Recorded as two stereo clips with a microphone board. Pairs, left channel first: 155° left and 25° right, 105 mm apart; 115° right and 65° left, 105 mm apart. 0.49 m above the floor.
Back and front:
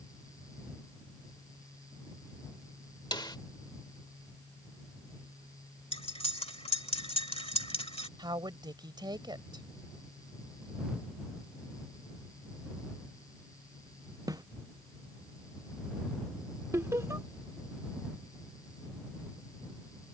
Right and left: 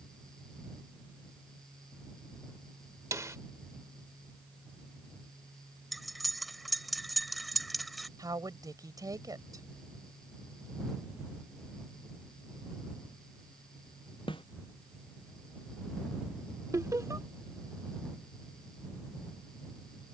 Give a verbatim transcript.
How would Dickie take it?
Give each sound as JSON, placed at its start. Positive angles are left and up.
{"t": 3.1, "sound": "a snare drum", "azimuth_deg": 120}
{"t": 5.9, "sound": "cutlery clinking", "azimuth_deg": 155}
{"t": 8.2, "sound": "a woman speaking", "azimuth_deg": 20}
{"t": 14.3, "sound": "a snare drum", "azimuth_deg": -75}
{"t": 16.7, "sound": "laughter", "azimuth_deg": 25}